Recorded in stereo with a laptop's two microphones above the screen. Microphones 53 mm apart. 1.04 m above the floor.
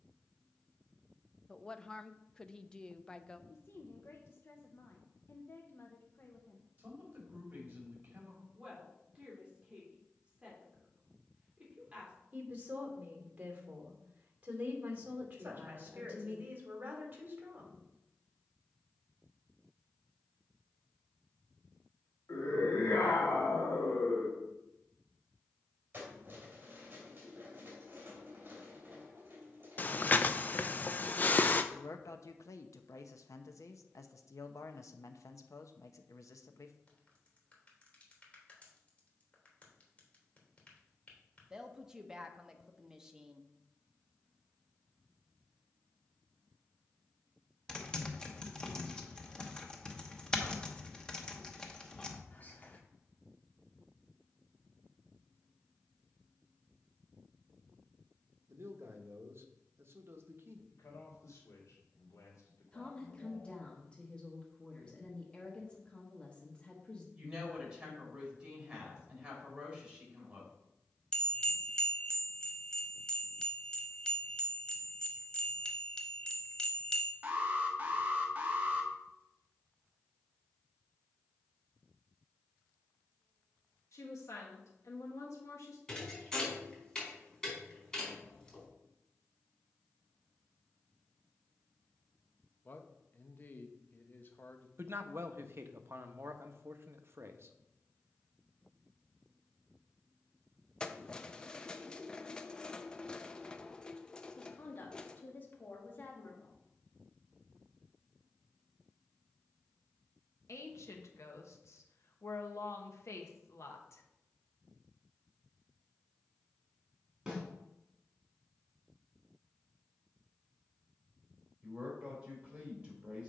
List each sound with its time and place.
1.5 s a woman speaking: 15° left (ahead or behind), 0.7 m
3.5 s a woman speaking: 45° left (ahead or behind), 0.7 m
6.8 s a man speaking: 30° right (ahead or behind), 3.5 m
8.6 s a woman speaking: 20° right (ahead or behind), 3 m
12.3 s a woman speaking: 30° right (ahead or behind), 2.5 m
15.4 s a woman speaking: 35° right (ahead or behind), 3 m
22.3 s a scream: 75° left (ahead or behind), 2.5 m
25.9 s keys jangling: 40° right (ahead or behind), 3 m
29.8 s breathing: 35° left (ahead or behind), 0.5 m
31.7 s a man speaking: 80° left, 0.8 m
36.9 s a crack: 25° left (ahead or behind), 3.5 m
41.5 s a woman speaking: 15° right (ahead or behind), 1.1 m
47.7 s typing on a keyboard: 15° left (ahead or behind), 0.8 m
52.3 s whispering: 35° left (ahead or behind), 2.0 m
58.5 s a man speaking: 50° right (ahead or behind), 1.2 m
60.7 s a man speaking: 80° left, 2.5 m
62.7 s a woman speaking: 20° left (ahead or behind), 1.1 m
67.2 s a woman speaking: 20° right (ahead or behind), 4 m
71.1 s a bell: 15° left (ahead or behind), 0.9 m
77.2 s an alarm: 30° right (ahead or behind), 1.4 m
83.9 s a woman speaking: 75° left (ahead or behind), 1.3 m
85.9 s a thud: 10° left (ahead or behind), 4 m
92.7 s a man speaking: 40° left (ahead or behind), 1.0 m
94.8 s a man speaking: 50° right (ahead or behind), 0.9 m
100.8 s keys jangling: 15° left (ahead or behind), 0.6 m
104.4 s a woman speaking: 40° left (ahead or behind), 2.0 m
110.5 s a woman speaking: 65° left (ahead or behind), 1.1 m
117.3 s a snare drum: 15° right (ahead or behind), 3.5 m
121.6 s a man speaking: 25° right (ahead or behind), 3.5 m